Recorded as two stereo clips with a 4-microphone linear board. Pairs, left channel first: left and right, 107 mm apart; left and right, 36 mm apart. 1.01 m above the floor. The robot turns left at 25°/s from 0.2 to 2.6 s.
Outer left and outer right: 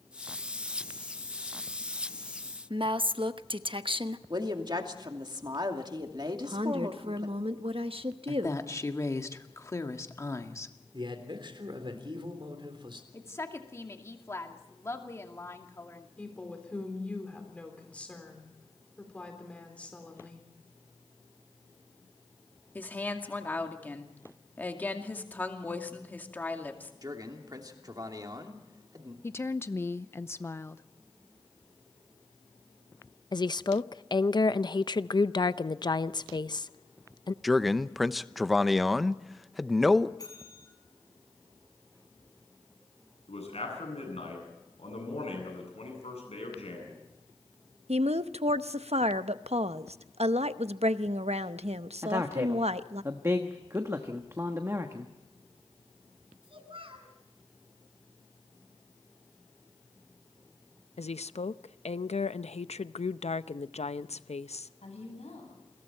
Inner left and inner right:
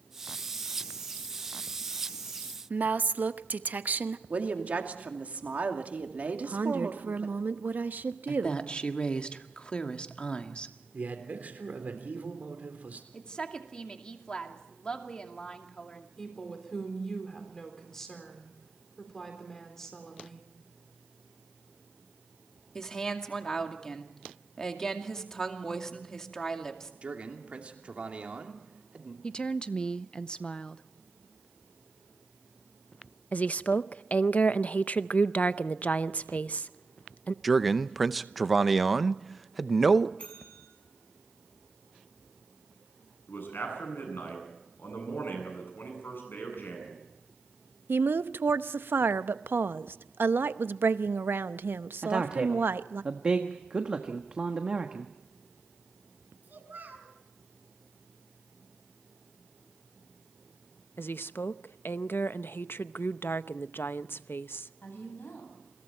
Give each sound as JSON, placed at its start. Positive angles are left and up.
{"t": 2.7, "sound": "a woman speaking", "side_deg": -50, "distance_m": 1.0}
{"t": 4.3, "sound": "a woman speaking", "side_deg": -45, "distance_m": 2.5}
{"t": 6.3, "sound": "a woman speaking", "side_deg": -60, "distance_m": 1.3}
{"t": 8.3, "sound": "a woman speaking", "side_deg": 30, "distance_m": 1.6}
{"t": 10.9, "sound": "a man speaking", "side_deg": -45, "distance_m": 3.5}
{"t": 13.1, "sound": "a woman speaking", "side_deg": 25, "distance_m": 2.5}
{"t": 16.2, "sound": "a woman speaking", "side_deg": 10, "distance_m": 3.5}
{"t": 22.8, "sound": "a woman speaking", "side_deg": 15, "distance_m": 2.5}
{"t": 27.0, "sound": "a man speaking", "side_deg": -35, "distance_m": 2.5}
{"t": 29.2, "sound": "a woman speaking", "side_deg": 25, "distance_m": 0.7}
{"t": 33.3, "sound": "a woman speaking", "side_deg": 40, "distance_m": 0.7}
{"t": 37.4, "sound": "a man speaking", "side_deg": 0, "distance_m": 0.7}
{"t": 40.2, "sound": "a bell", "side_deg": 35, "distance_m": 6.0}
{"t": 43.3, "sound": "a man speaking", "side_deg": 70, "distance_m": 8.5}
{"t": 47.9, "sound": "a woman speaking", "side_deg": -75, "distance_m": 0.8}
{"t": 52.0, "sound": "a man speaking", "side_deg": -25, "distance_m": 1.2}
{"t": 56.4, "sound": "a child speaking", "side_deg": -55, "distance_m": 6.0}
{"t": 61.0, "sound": "a woman speaking", "side_deg": 80, "distance_m": 0.7}
{"t": 64.8, "sound": "a woman speaking", "side_deg": 80, "distance_m": 8.0}